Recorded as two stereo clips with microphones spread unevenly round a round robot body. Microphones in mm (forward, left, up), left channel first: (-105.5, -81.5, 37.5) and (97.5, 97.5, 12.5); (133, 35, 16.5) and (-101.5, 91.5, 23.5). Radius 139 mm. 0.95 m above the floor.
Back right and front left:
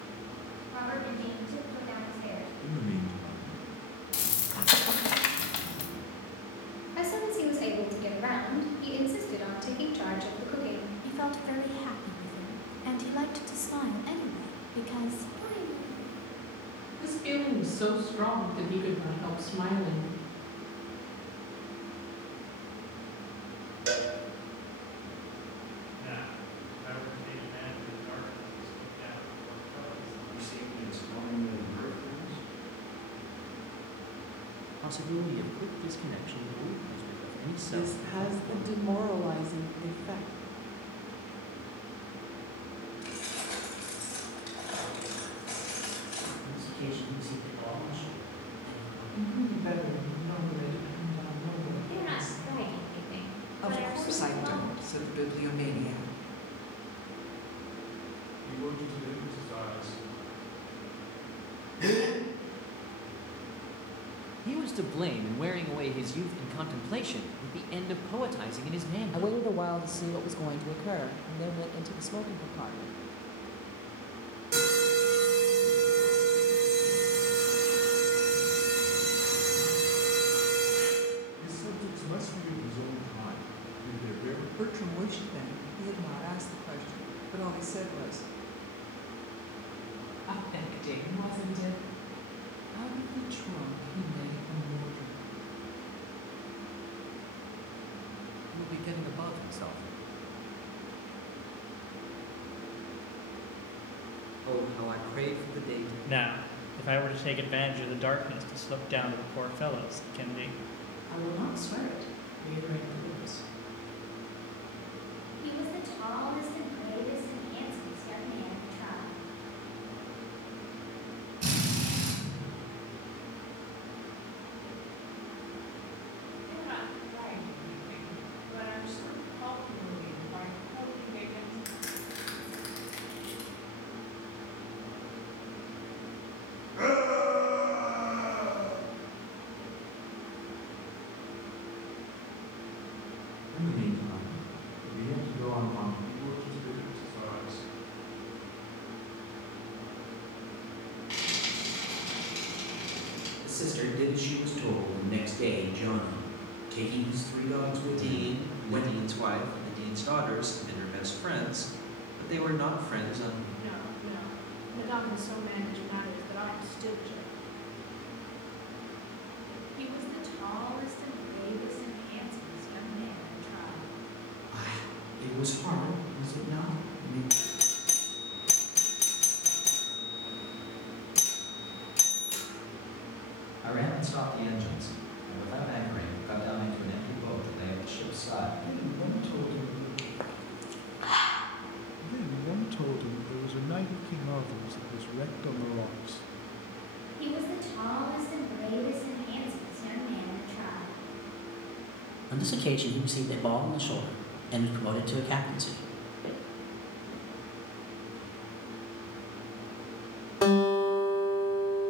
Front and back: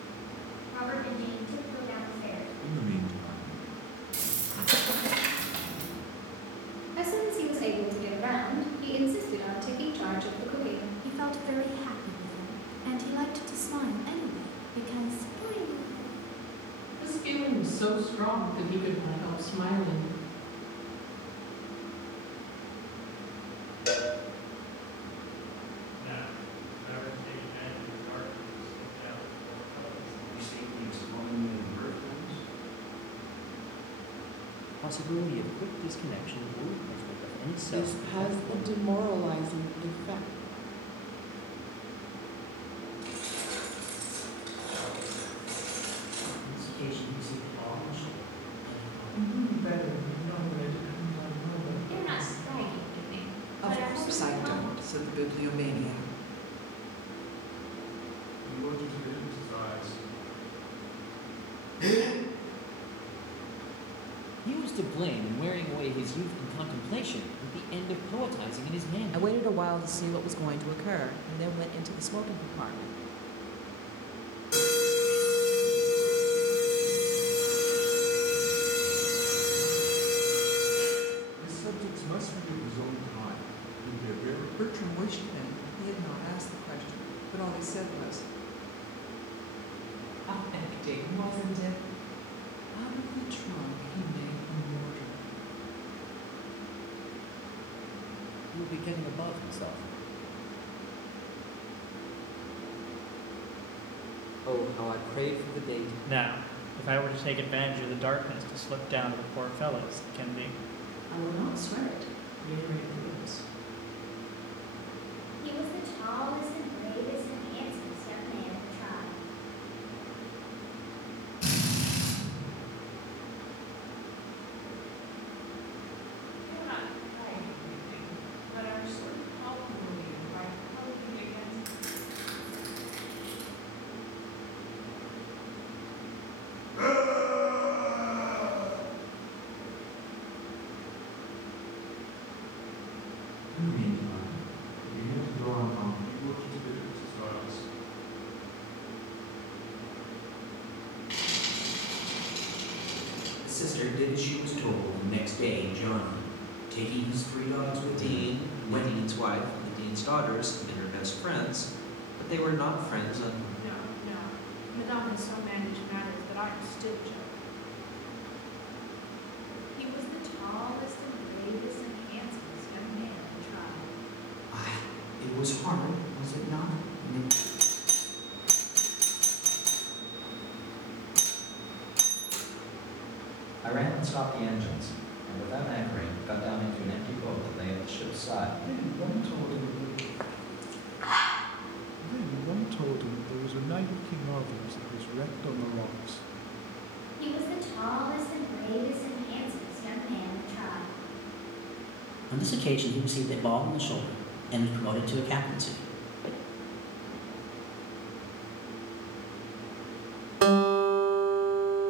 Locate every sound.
0.7 s a woman speaking: 10° left, 2.0 m
2.6 s a man speaking: 175° left, 1.0 m
4.1 s an explosion: 130° right, 0.8 m
7.0 s a woman speaking: 140° right, 2.5 m
11.0 s a woman speaking: 150° right, 0.9 m
15.4 s a child speaking: 50° left, 1.0 m
17.0 s a woman speaking: 45° right, 4 m
23.9 s a cowbell: 25° left, 1.1 m
26.0 s a man speaking: 50° right, 2.5 m
30.3 s a man speaking: straight ahead, 4 m
34.8 s a man speaking: 25° left, 0.9 m
37.7 s a woman speaking: 110° left, 0.9 m
43.0 s keys jangling: 135° right, 3.5 m
46.4 s a man speaking: straight ahead, 1.7 m
49.1 s a woman speaking: 65° right, 3.5 m
51.9 s a woman speaking: 160° left, 1.8 m
53.6 s a woman speaking: 165° right, 1.3 m
58.4 s a man speaking: 45° right, 4 m
61.8 s a gasp: 60° right, 2.5 m
64.5 s a man speaking: 35° right, 0.5 m
69.1 s a woman speaking: 145° left, 0.6 m
74.5 s an alarm: 15° right, 2 m
81.4 s a man speaking: 175° right, 0.9 m
84.6 s a woman speaking: 35° right, 0.8 m
90.3 s a woman speaking: 170° right, 1.1 m
92.7 s a woman speaking: 30° right, 1.2 m
98.5 s a man speaking: 45° left, 0.7 m
104.5 s a man speaking: 50° left, 1.0 m
106.1 s a man speaking: 165° right, 0.6 m
111.1 s a woman speaking: 155° right, 1.8 m
115.4 s a woman speaking: 85° right, 3 m
121.4 s a drill: 5° left, 3.5 m
126.5 s a woman speaking: 40° right, 4 m
131.7 s a crack: 130° right, 1.6 m
136.8 s a shout: 35° right, 1.9 m
143.5 s a man speaking: 40° right, 4.5 m
146.0 s a man speaking: 30° right, 2.5 m
151.1 s frying: 60° right, 4.5 m
153.4 s a man speaking: 15° right, 2.5 m
157.8 s a man speaking: 10° right, 1.5 m
163.6 s a woman speaking: 30° right, 1.4 m
169.8 s a woman speaking: 5° left, 1.3 m
174.5 s a man speaking: 10° right, 2.5 m
177.3 s a doorbell: 175° right, 0.8 m
183.6 s a man speaking: 100° right, 2.5 m
188.6 s a man speaking: 110° right, 2.0 m
190.0 s a pop: 80° right, 0.7 m
192.0 s a man speaking: 170° right, 0.5 m
197.2 s a woman speaking: 25° right, 1.9 m
202.3 s a man speaking: 65° right, 1.1 m
206.2 s footsteps: 15° right, 2 m
210.4 s a guitar: 145° left, 2.0 m